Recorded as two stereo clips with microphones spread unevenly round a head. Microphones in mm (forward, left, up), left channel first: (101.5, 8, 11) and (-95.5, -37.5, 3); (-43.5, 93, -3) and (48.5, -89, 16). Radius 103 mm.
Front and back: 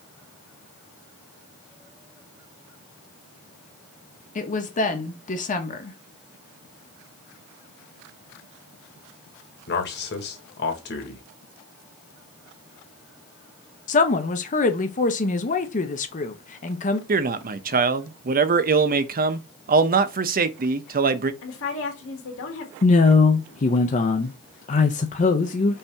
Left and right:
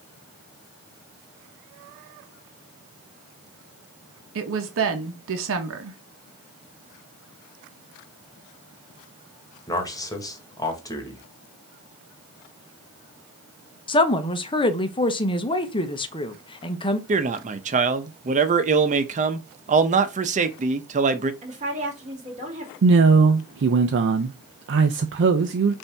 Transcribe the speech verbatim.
It was then December. Narcissus off duty. Someone was hurriedly forcing his way through this group, and come- Fear not, my child. Whatever ill may come, I'll not forsake thee till I bring- And Friday afternoons they don't have- No, he went on. I suppose you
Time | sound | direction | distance
4.3 | a woman speaking | 40° right | 1.0 m
9.7 | a man speaking | 50° left | 1.5 m
13.9 | a woman speaking | 60° left | 0.8 m
17.1 | a man speaking | 120° right | 0.7 m
21.4 | a woman speaking | 5° right | 2.5 m
22.8 | a man speaking | 40° right | 0.6 m